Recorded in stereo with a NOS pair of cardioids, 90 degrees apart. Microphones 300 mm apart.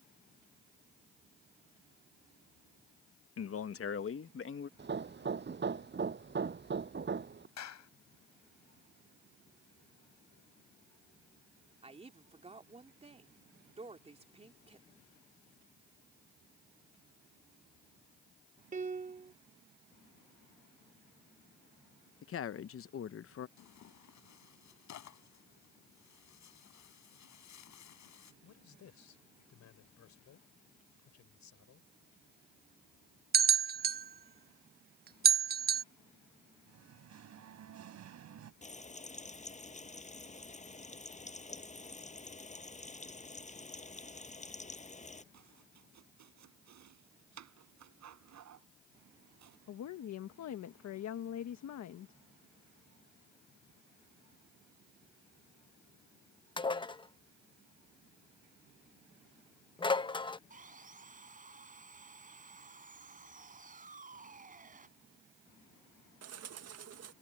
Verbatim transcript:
Involuntarily, the English... I even forgot one thing. Dorothy's pink kitten. The carriage is ordered for... What is this? Demanded Percival, touching the saddle. A worthy employment for a young lady's mind.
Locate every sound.
3.4 s a man speaking: 55° left; by 4.7 s 40° left
4.8 s hammering: 35° right
7.6 s a clap: 65° left
11.8 s a woman speaking: 20° right
18.7 s a piano: 25° right
22.2 s a woman speaking: 45° left
23.6 s tearing paper: 70° left
28.4 s a man speaking: 65° left
33.3 s a bell: 35° right
36.7 s singing: 65° right
38.6 s frying: 25° left
45.3 s chopping: 65° right
49.7 s a woman speaking: 65° left
56.6 s dishes clattering: 15° left
60.5 s sawing: 25° right
66.2 s a bird: 60° right